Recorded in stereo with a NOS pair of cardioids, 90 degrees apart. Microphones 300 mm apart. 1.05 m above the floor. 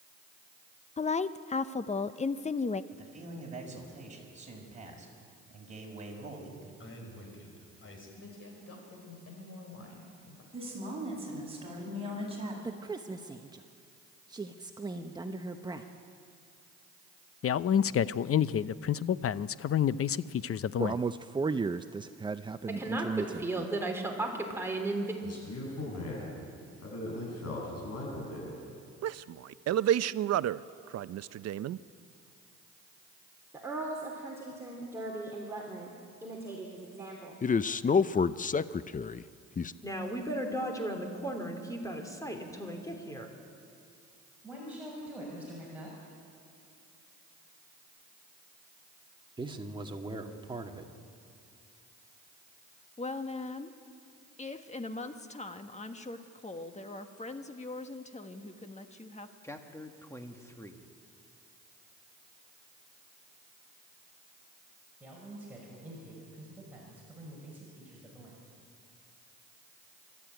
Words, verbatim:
Polite, affable, insinuating. The feeling of exultation soon passed and gave way wholly to I am wicked. I see. Mitya, don't pour me any more wine. This smallness has started me on a chat. The Christmas angel, she exclaimed under her breath. The outline sketch will indicate the principal patterns covering the basic features of the For lamp. almost four years, this had happened I cannot but feel that I shall occupy an invi- This beautiful man evidently felt his life a bit. Bless my elevation rudder, cried Mister Damon. The Earls of Huntington, Derby, and Rutland imitated his example. It is Snowford's secretary. He's... Now, we better dodge around the corner and keep out of sight until they get here. When shall we do it, Mister McNutt? Jason was aware of part of it. Well, man, if in a month's time I'm short of coal, there are friends of yours in Tilling who can let you have... Chapter twenty-three. The outline sketch will indicate the principal patterns covering the basic features of the lamp.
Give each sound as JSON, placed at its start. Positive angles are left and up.
{"t": 1.0, "sound": "a woman speaking", "azimuth_deg": 25, "distance_m": 0.6}
{"t": 2.9, "sound": "a man speaking", "azimuth_deg": -25, "distance_m": 6.0}
{"t": 6.8, "sound": "a man speaking", "azimuth_deg": 45, "distance_m": 6.0}
{"t": 8.2, "sound": "a woman speaking", "azimuth_deg": 55, "distance_m": 4.5}
{"t": 10.5, "sound": "a woman speaking", "azimuth_deg": -20, "distance_m": 9.0}
{"t": 12.6, "sound": "a woman speaking", "azimuth_deg": -15, "distance_m": 1.1}
{"t": 17.4, "sound": "a man speaking", "azimuth_deg": 50, "distance_m": 0.7}
{"t": 20.8, "sound": "a man speaking", "azimuth_deg": -15, "distance_m": 0.6}
{"t": 22.7, "sound": "a woman speaking", "azimuth_deg": -10, "distance_m": 4.0}
{"t": 25.2, "sound": "a man speaking", "azimuth_deg": 55, "distance_m": 9.5}
{"t": 29.0, "sound": "a man speaking", "azimuth_deg": -60, "distance_m": 0.7}
{"t": 33.5, "sound": "a woman speaking", "azimuth_deg": -10, "distance_m": 3.5}
{"t": 37.4, "sound": "a man speaking", "azimuth_deg": 30, "distance_m": 0.5}
{"t": 39.8, "sound": "a woman speaking", "azimuth_deg": 10, "distance_m": 4.0}
{"t": 44.4, "sound": "a woman speaking", "azimuth_deg": -5, "distance_m": 6.5}
{"t": 49.4, "sound": "a man speaking", "azimuth_deg": -15, "distance_m": 2.0}
{"t": 53.0, "sound": "a woman speaking", "azimuth_deg": 25, "distance_m": 1.6}
{"t": 59.4, "sound": "a man speaking", "azimuth_deg": 10, "distance_m": 2.0}
{"t": 65.0, "sound": "a man speaking", "azimuth_deg": -5, "distance_m": 6.0}